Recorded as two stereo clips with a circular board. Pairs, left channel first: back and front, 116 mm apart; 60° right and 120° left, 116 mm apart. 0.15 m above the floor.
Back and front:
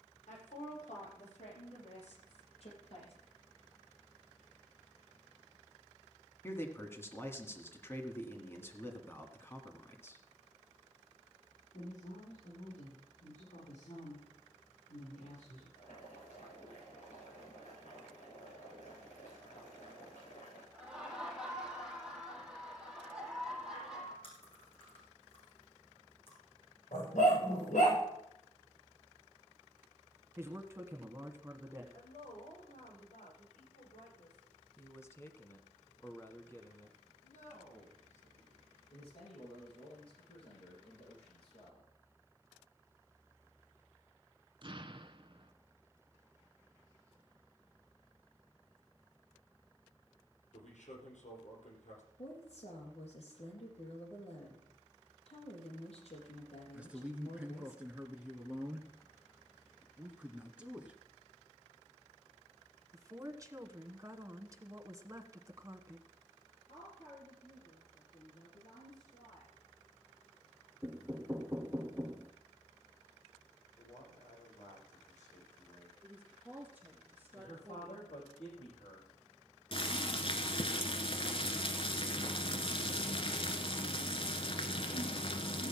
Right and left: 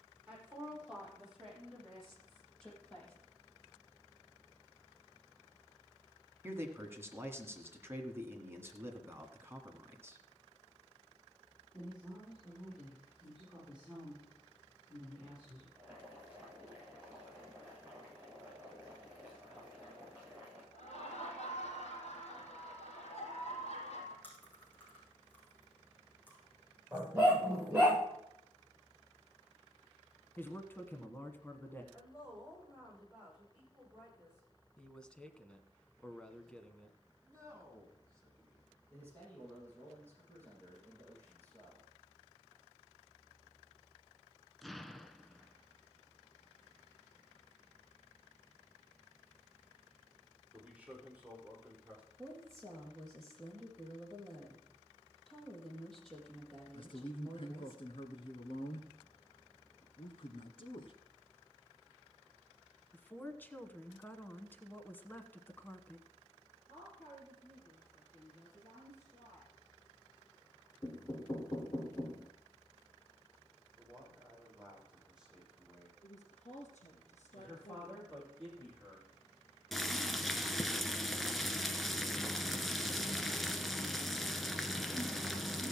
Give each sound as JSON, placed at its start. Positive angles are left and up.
{"t": 0.3, "sound": "a woman speaking", "azimuth_deg": -160, "distance_m": 6.0}
{"t": 6.4, "sound": "a man speaking", "azimuth_deg": 150, "distance_m": 1.8}
{"t": 11.7, "sound": "a woman speaking", "azimuth_deg": -155, "distance_m": 7.0}
{"t": 15.8, "sound": "boiling", "azimuth_deg": -160, "distance_m": 7.5}
{"t": 20.7, "sound": "laughter", "azimuth_deg": -90, "distance_m": 4.0}
{"t": 24.2, "sound": "chewing", "azimuth_deg": -135, "distance_m": 5.0}
{"t": 26.9, "sound": "a dog barking", "azimuth_deg": -160, "distance_m": 8.0}
{"t": 30.4, "sound": "a man speaking", "azimuth_deg": -20, "distance_m": 1.2}
{"t": 31.9, "sound": "a woman speaking", "azimuth_deg": -155, "distance_m": 8.5}
{"t": 34.8, "sound": "a man speaking", "azimuth_deg": -135, "distance_m": 1.2}
{"t": 37.2, "sound": "a man speaking", "azimuth_deg": -170, "distance_m": 5.5}
{"t": 38.9, "sound": "a man speaking", "azimuth_deg": -135, "distance_m": 7.0}
{"t": 44.6, "sound": "an explosion", "azimuth_deg": 30, "distance_m": 0.7}
{"t": 50.5, "sound": "a man speaking", "azimuth_deg": -160, "distance_m": 4.5}
{"t": 52.2, "sound": "a woman speaking", "azimuth_deg": -145, "distance_m": 4.5}
{"t": 56.7, "sound": "a man speaking", "azimuth_deg": -80, "distance_m": 1.5}
{"t": 62.9, "sound": "a woman speaking", "azimuth_deg": -10, "distance_m": 1.1}
{"t": 66.7, "sound": "a woman speaking", "azimuth_deg": -130, "distance_m": 3.5}
{"t": 70.8, "sound": "knocking", "azimuth_deg": -60, "distance_m": 1.1}
{"t": 73.8, "sound": "a man speaking", "azimuth_deg": -155, "distance_m": 9.0}
{"t": 76.0, "sound": "a woman speaking", "azimuth_deg": -75, "distance_m": 3.5}
{"t": 77.3, "sound": "a man speaking", "azimuth_deg": -145, "distance_m": 6.5}
{"t": 79.7, "sound": "boiling", "azimuth_deg": -150, "distance_m": 1.3}